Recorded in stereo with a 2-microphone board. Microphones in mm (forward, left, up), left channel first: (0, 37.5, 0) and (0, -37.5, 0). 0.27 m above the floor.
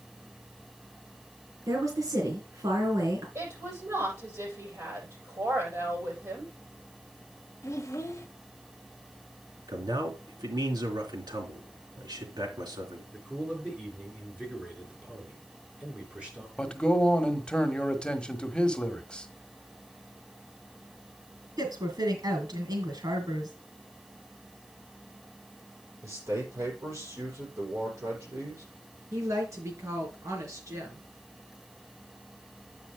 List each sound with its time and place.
1.7 s a woman speaking: 50° right (ahead or behind), 3.5 m
3.4 s a woman speaking: 35° right (ahead or behind), 8 m
7.6 s a child speaking: 40° left (ahead or behind), 1.3 m
9.7 s a man speaking: 70° right (ahead or behind), 3 m
13.1 s a man speaking: 15° right (ahead or behind), 5 m
16.6 s a man speaking: 15° left (ahead or behind), 1.3 m
21.6 s a woman speaking: 65° right (ahead or behind), 3.5 m
26.0 s a man speaking: 40° right (ahead or behind), 7 m
29.1 s a woman speaking: 40° right (ahead or behind), 4 m